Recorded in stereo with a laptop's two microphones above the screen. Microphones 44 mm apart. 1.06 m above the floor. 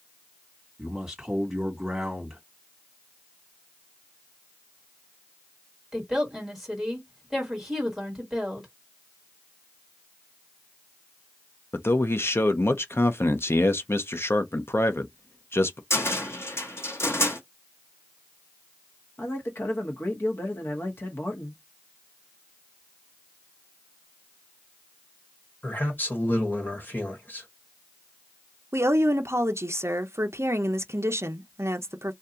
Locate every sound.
0.8 s a man speaking: 5° right (ahead or behind), 1.8 m
5.9 s a woman speaking: 5° right (ahead or behind), 1.5 m
11.7 s a man speaking: 60° left (ahead or behind), 0.6 m
15.9 s a cupboard door: 65° left (ahead or behind), 1.0 m
19.2 s a man speaking: 55° left (ahead or behind), 0.9 m
25.6 s a man speaking: 45° left (ahead or behind), 1.3 m
28.7 s a woman speaking: 70° right (ahead or behind), 0.6 m